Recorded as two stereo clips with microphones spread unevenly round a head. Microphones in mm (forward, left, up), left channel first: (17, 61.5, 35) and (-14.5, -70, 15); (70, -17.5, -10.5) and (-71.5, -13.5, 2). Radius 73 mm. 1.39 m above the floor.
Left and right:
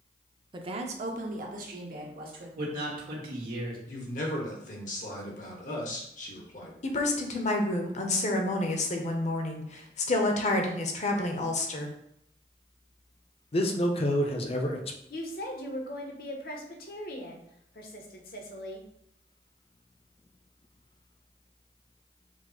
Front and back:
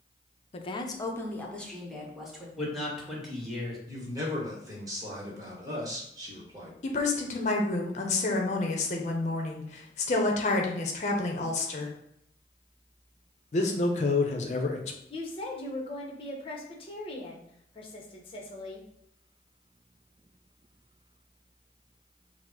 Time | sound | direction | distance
0.5 | a woman speaking | 45° right | 0.6 m
2.6 | a man speaking | 90° right | 1.5 m
3.9 | a man speaking | 110° left | 1.2 m
6.8 | a woman speaking | 35° left | 0.8 m
13.5 | a man speaking | 30° left | 0.7 m
15.1 | a woman speaking | 55° left | 0.9 m